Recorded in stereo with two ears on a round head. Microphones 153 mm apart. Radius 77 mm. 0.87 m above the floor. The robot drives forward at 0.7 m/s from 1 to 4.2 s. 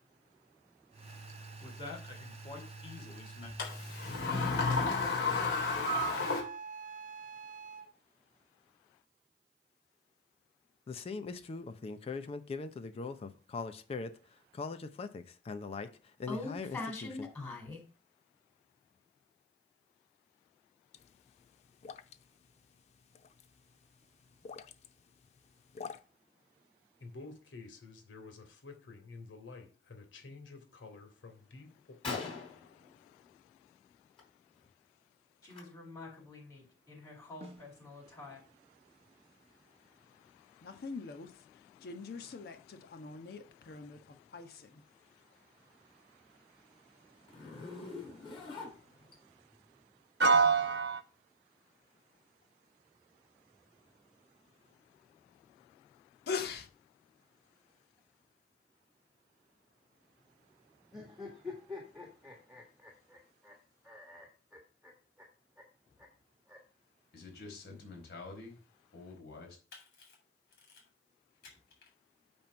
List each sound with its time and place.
1.6 s a man speaking: 30° left (ahead or behind), 4 m; by 3.5 s 40° left (ahead or behind), 3 m
3.6 s a sliding door: 60° left (ahead or behind), 3.5 m; by 6.4 s 65° left (ahead or behind), 3.5 m
5.8 s a flute: 45° right (ahead or behind), 1.0 m
10.9 s a man speaking: 35° left (ahead or behind), 0.9 m
16.3 s a woman speaking: 15° left (ahead or behind), 3.5 m
20.9 s a pop: 40° left (ahead or behind), 0.7 m
27.0 s a man speaking: 85° left, 3 m
32.0 s a gunshot: 30° left (ahead or behind), 5 m
35.4 s a woman speaking: 15° left (ahead or behind), 4 m
37.4 s a snare drum: 40° right (ahead or behind), 1.6 m
40.6 s a woman speaking: 60° left (ahead or behind), 1.2 m
47.3 s a zipper: 30° left (ahead or behind), 5.5 m
50.2 s a piano: 65° right (ahead or behind), 0.7 m
56.3 s a sneeze: 65° left (ahead or behind), 1.6 m
60.9 s laughter: centre (ahead or behind), 1.6 m
67.1 s a man speaking: 65° left (ahead or behind), 4 m
69.7 s a camera shutter: 60° left (ahead or behind), 5 m